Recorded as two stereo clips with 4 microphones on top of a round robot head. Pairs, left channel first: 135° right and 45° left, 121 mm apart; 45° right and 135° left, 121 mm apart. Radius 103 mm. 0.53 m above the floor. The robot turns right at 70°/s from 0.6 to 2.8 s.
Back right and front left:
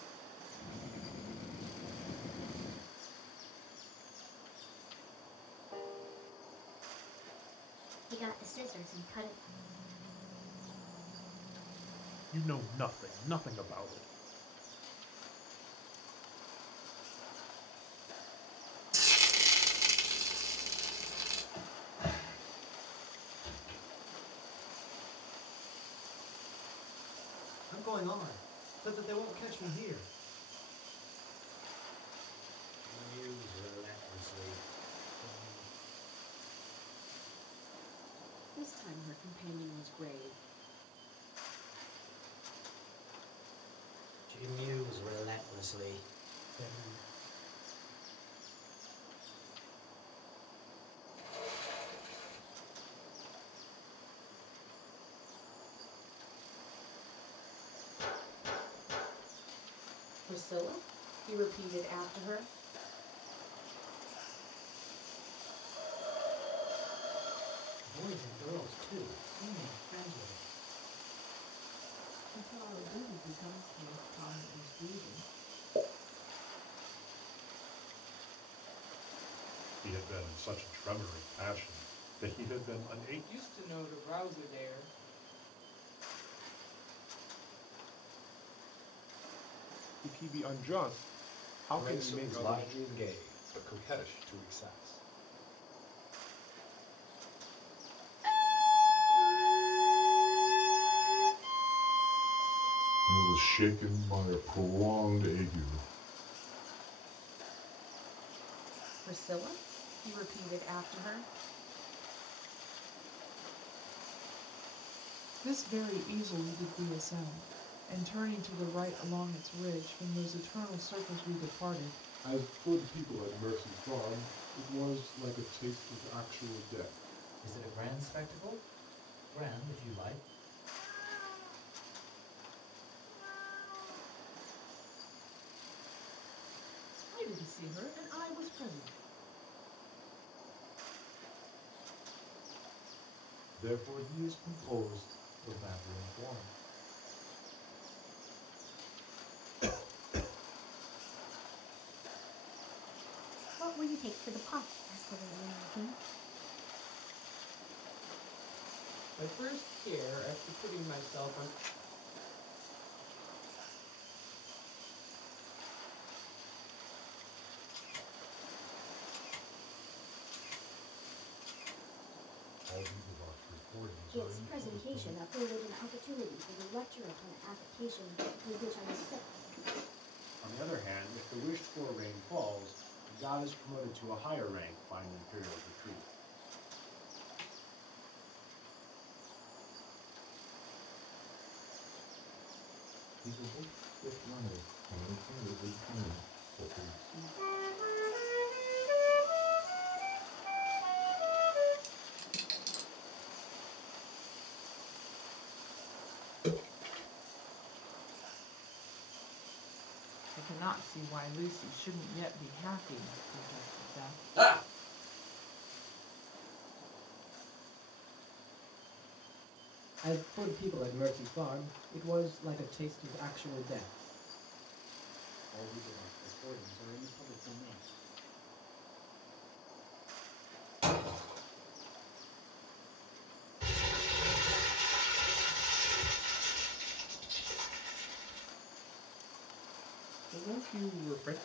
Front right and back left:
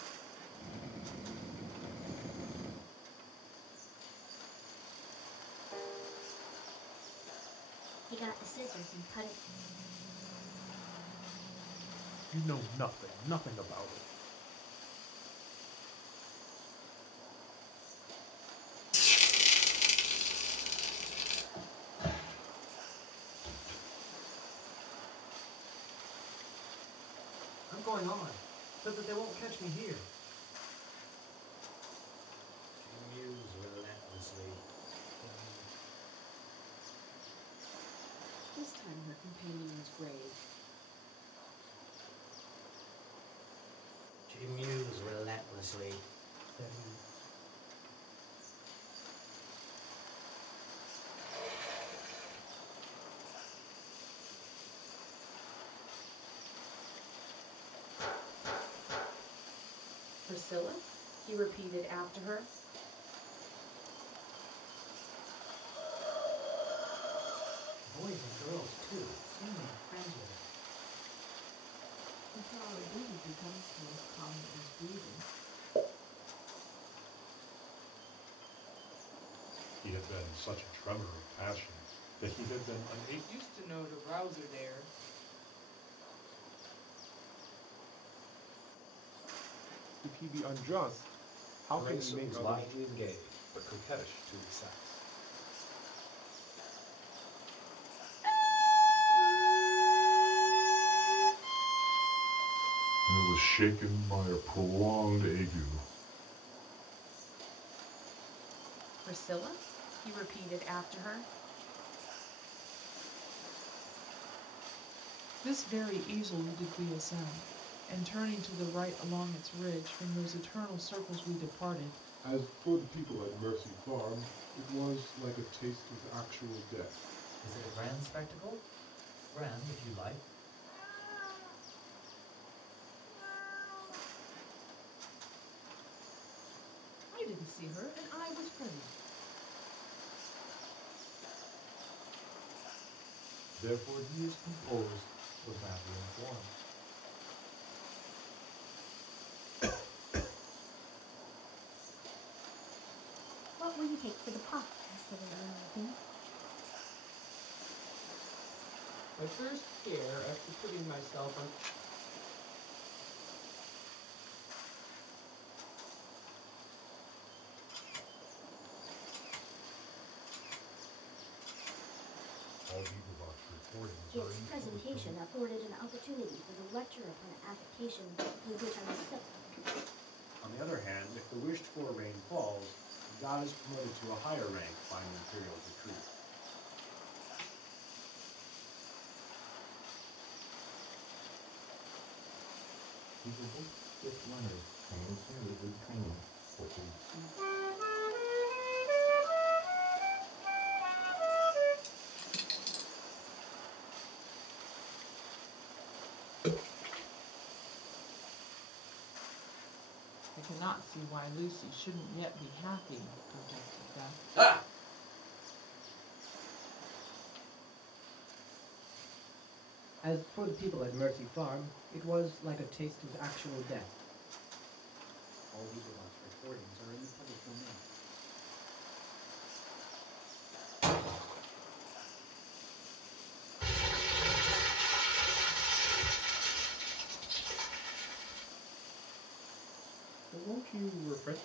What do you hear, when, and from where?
5.7 s a piano: 35° left, 1.6 m
8.1 s a woman speaking: 10° right, 1.4 m
9.4 s typing on a keyboard: 15° left, 1.7 m
12.3 s a man speaking: 65° right, 0.6 m
18.9 s frying: 20° right, 0.6 m
21.5 s a cupboard door: 75° right, 1.9 m
27.7 s a man speaking: 110° right, 2.0 m
32.8 s a man speaking: 100° left, 1.3 m
38.5 s a woman speaking: 110° left, 0.8 m
44.3 s a man speaking: 60° left, 1.8 m
51.1 s a sliding door: 150° right, 1.3 m
58.0 s a gunshot: 110° right, 1.1 m
60.3 s a woman speaking: 70° left, 2.0 m
65.4 s a hiss: 25° left, 1.8 m
67.8 s a man speaking: 30° left, 2 m
72.3 s a woman speaking: 40° left, 2.0 m
75.8 s a pop: 75° left, 0.6 m
79.8 s a man speaking: 15° right, 1.1 m
83.3 s a woman speaking: 145° right, 1.6 m
90.0 s a man speaking: 160° left, 0.6 m
91.8 s a man speaking: 85° right, 1.5 m
98.2 s a scream: 5° right, 0.8 m
101.4 s a violin: 40° left, 2 m
103.1 s a man speaking: 60° left, 2 m
109.1 s a woman speaking: 40° left, 0.8 m
115.4 s a woman speaking: 45° left, 0.9 m
122.2 s a man speaking: 90° left, 1.6 m
127.4 s a man speaking: 35° left, 2.5 m
130.6 s a cat meowing: 115° right, 0.7 m
137.1 s a woman speaking: 15° left, 1.0 m
143.6 s a man speaking: 80° left, 1.1 m
149.6 s a cough: 35° left, 2.5 m
153.6 s a woman speaking: 60° right, 1.0 m
159.2 s a woman speaking: 105° right, 1.9 m
161.6 s crumpling: 140° right, 1.2 m
167.7 s a camera shutter: 115° right, 1.5 m
172.7 s a man speaking: 40° left, 2.5 m
174.1 s a woman speaking: 65° left, 1.2 m
178.2 s footsteps: 25° left, 2 m; by 179.9 s 55° left, 1.6 m
180.4 s a man speaking: 5° left, 1.2 m
187.4 s a snare drum: 120° right, 1.6 m
193.2 s a man speaking: 35° left, 2 m
197.4 s a flute: 50° left, 2.5 m
201.8 s a dropped coin: 35° left, 0.7 m
206.4 s a splash: 60° left, 2.5 m
210.4 s a woman speaking: 75° right, 0.8 m
214.4 s a shout: 85° left, 1.4 m
220.0 s a man speaking: 65° left, 0.8 m
225.5 s a man speaking: 125° right, 1.2 m
230.8 s breaking glass: 90° left, 1.2 m
233.6 s crumpling: 55° left, 2 m
240.3 s a man speaking: 40° right, 1.0 m